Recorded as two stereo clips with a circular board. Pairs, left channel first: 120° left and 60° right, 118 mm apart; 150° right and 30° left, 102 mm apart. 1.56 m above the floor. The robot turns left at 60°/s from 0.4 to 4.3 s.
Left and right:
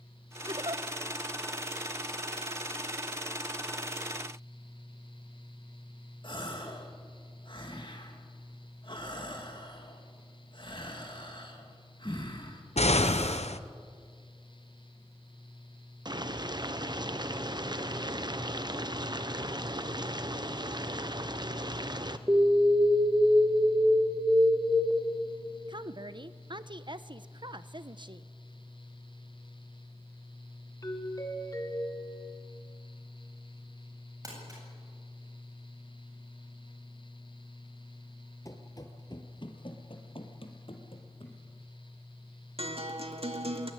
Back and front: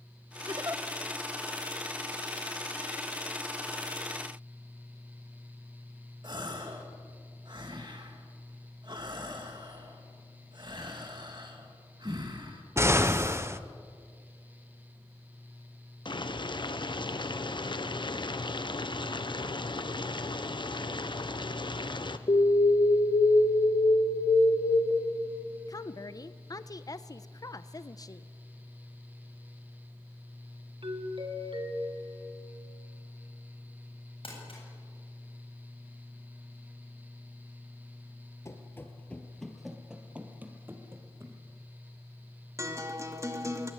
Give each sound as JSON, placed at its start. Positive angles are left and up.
{"t": 0.5, "sound": "a giggle", "azimuth_deg": -10, "distance_m": 1.0}
{"t": 6.2, "sound": "a gasp", "azimuth_deg": 75, "distance_m": 2.5}
{"t": 12.8, "sound": "an explosion", "azimuth_deg": 95, "distance_m": 0.8}
{"t": 16.1, "sound": "boiling", "azimuth_deg": -110, "distance_m": 1.0}
{"t": 22.3, "sound": "an alarm", "azimuth_deg": -130, "distance_m": 1.7}
{"t": 25.7, "sound": "a woman speaking", "azimuth_deg": -100, "distance_m": 0.8}
{"t": 30.8, "sound": "a doorbell", "azimuth_deg": 65, "distance_m": 2.0}
{"t": 34.2, "sound": "crumpling", "azimuth_deg": -120, "distance_m": 8.5}
{"t": 38.5, "sound": "running footsteps", "azimuth_deg": 165, "distance_m": 2.0}
{"t": 42.6, "sound": "a guitar", "azimuth_deg": -30, "distance_m": 2.0}